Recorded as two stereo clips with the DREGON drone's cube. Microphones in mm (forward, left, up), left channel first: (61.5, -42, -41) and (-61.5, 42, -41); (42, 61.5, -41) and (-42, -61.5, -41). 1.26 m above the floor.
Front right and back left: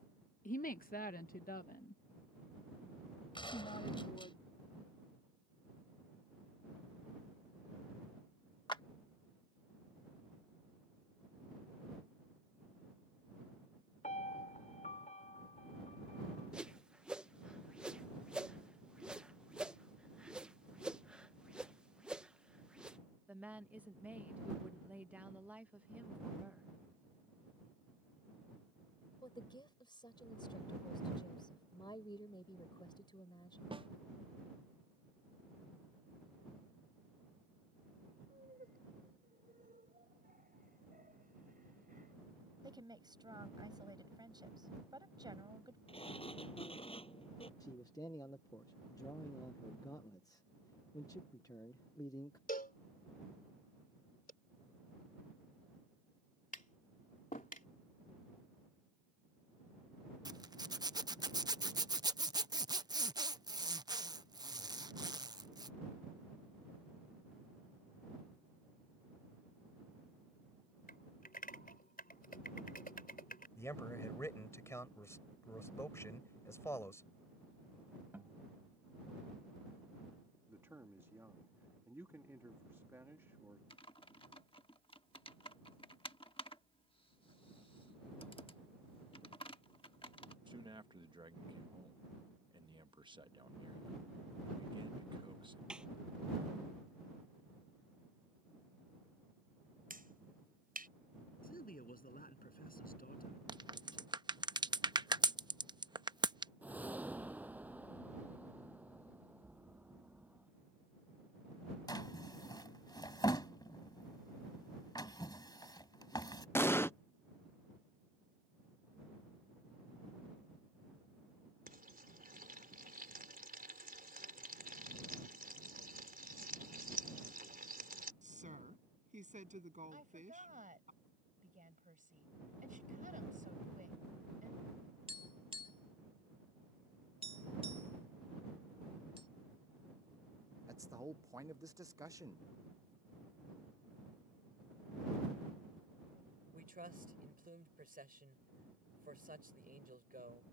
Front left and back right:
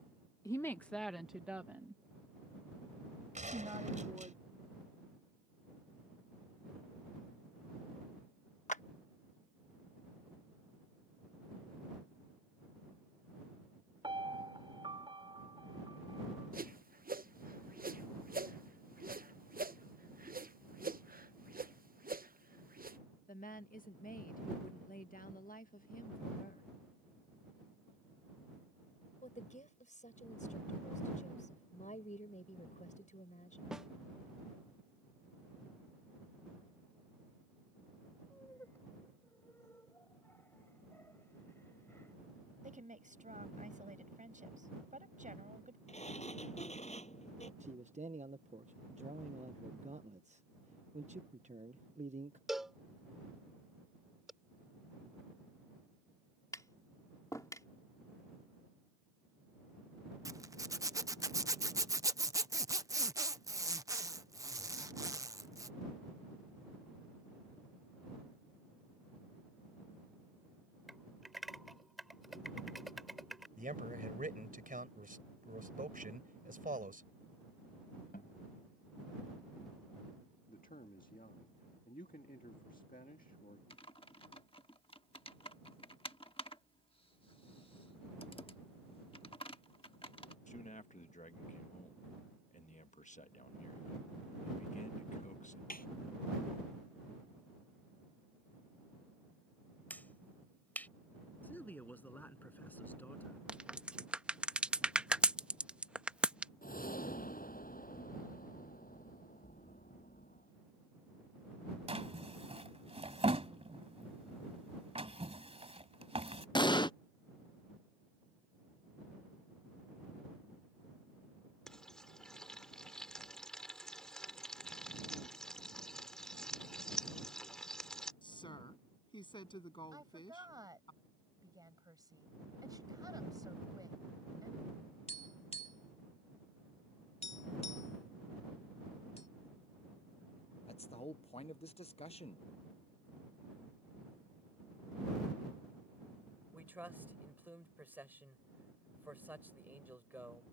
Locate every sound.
0.5 s a woman speaking: 10° right; by 4.3 s 75° right
3.4 s a gunshot: 90° right
8.7 s a clap: 25° left
14.0 s a piano: 70° right
16.5 s a whoosh: 130° right
23.3 s a woman speaking: 65° left
29.2 s a woman speaking: 25° left
33.7 s a snare drum: 150° left
38.3 s laughter: 130° left
42.6 s a woman speaking: 155° right
45.9 s a sliding door: 15° left
47.6 s a man speaking: 100° right
52.5 s a cowbell: 35° right
56.5 s tapping: 10° right
60.2 s a zipper: 175° right
70.9 s typing on a keyboard: 35° right
73.6 s a man speaking: 105° right
78.1 s a guitar: 70° left
80.5 s a man speaking: 75° left
83.7 s typing on a keyboard: 10° left
90.5 s a man speaking: 90° left
95.7 s a snare drum: 60° left
99.9 s a finger snap: 135° left
101.4 s a man speaking: 20° right
103.5 s a crack: 160° left
106.6 s a whoosh: 65° left
111.9 s a drawer: 90° right
116.5 s an explosion: 30° left
121.7 s frying: 140° left
128.2 s a woman speaking: 115° left
129.9 s a woman speaking: 170° left
135.1 s tapping: 95° left
140.7 s a man speaking: 85° left
146.5 s a man speaking: 160° left